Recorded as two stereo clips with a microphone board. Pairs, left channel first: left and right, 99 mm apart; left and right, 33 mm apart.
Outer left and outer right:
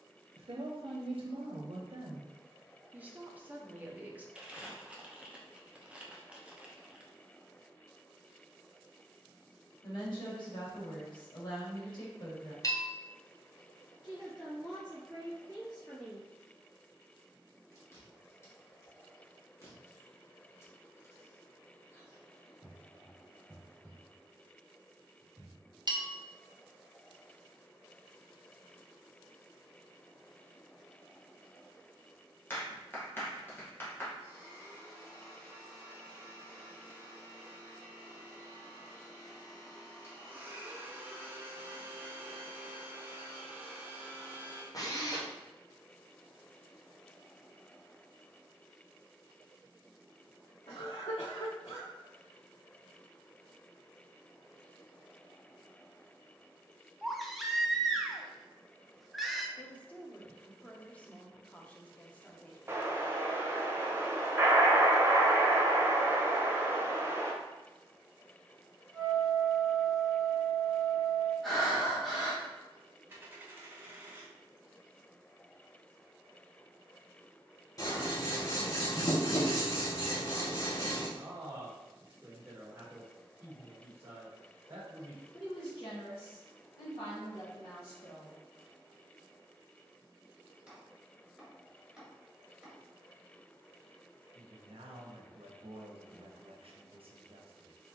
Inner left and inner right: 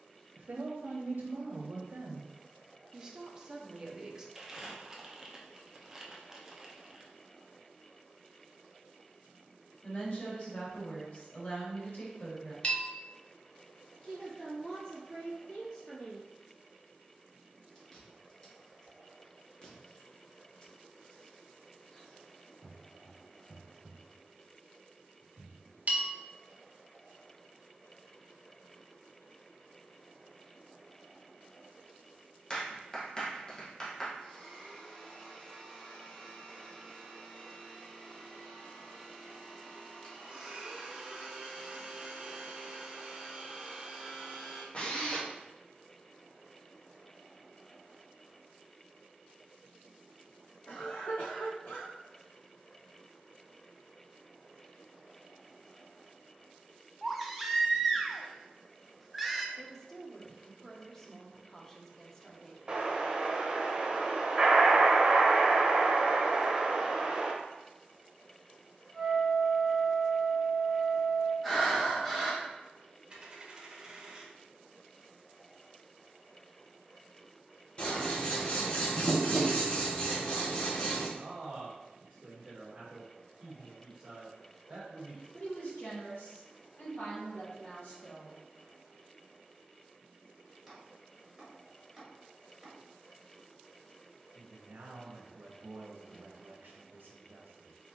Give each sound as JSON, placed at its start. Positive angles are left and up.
{"t": 0.4, "sound": "a woman speaking", "side_deg": -70, "distance_m": 0.7}
{"t": 2.9, "sound": "a woman speaking", "side_deg": -15, "distance_m": 0.7}
{"t": 4.3, "sound": "crumpling", "side_deg": -10, "distance_m": 0.8}
{"t": 9.8, "sound": "a woman speaking", "side_deg": 50, "distance_m": 1.9}
{"t": 12.6, "sound": "a bell", "side_deg": 35, "distance_m": 0.7}
{"t": 14.0, "sound": "a woman speaking", "side_deg": 50, "distance_m": 2.0}
{"t": 17.7, "sound": "chewing", "side_deg": 30, "distance_m": 1.4}
{"t": 22.6, "sound": "footsteps", "side_deg": 15, "distance_m": 1.9}
{"t": 25.9, "sound": "a bell", "side_deg": -45, "distance_m": 0.7}
{"t": 32.5, "sound": "a clap", "side_deg": 25, "distance_m": 1.2}
{"t": 34.2, "sound": "a blender", "side_deg": 30, "distance_m": 1.6}
{"t": 40.3, "sound": "a blender", "side_deg": -15, "distance_m": 1.0}
{"t": 44.7, "sound": "a drill", "side_deg": 35, "distance_m": 0.9}
{"t": 50.7, "sound": "a cough", "side_deg": 70, "distance_m": 1.7}
{"t": 57.0, "sound": "a baby crying", "side_deg": 0, "distance_m": 0.6}
{"t": 59.6, "sound": "a woman speaking", "side_deg": 15, "distance_m": 0.8}
{"t": 62.7, "sound": "an explosion", "side_deg": -25, "distance_m": 0.7}
{"t": 68.9, "sound": "a flute", "side_deg": 0, "distance_m": 1.6}
{"t": 71.4, "sound": "breathing", "side_deg": 5, "distance_m": 1.7}
{"t": 73.1, "sound": "a dropped coin", "side_deg": -20, "distance_m": 1.0}
{"t": 77.8, "sound": "scissors", "side_deg": 40, "distance_m": 1.5}
{"t": 81.2, "sound": "a man speaking", "side_deg": -25, "distance_m": 1.4}
{"t": 85.3, "sound": "a woman speaking", "side_deg": 80, "distance_m": 1.6}
{"t": 90.7, "sound": "chopping", "side_deg": -5, "distance_m": 1.8}
{"t": 94.3, "sound": "a man speaking", "side_deg": -65, "distance_m": 1.0}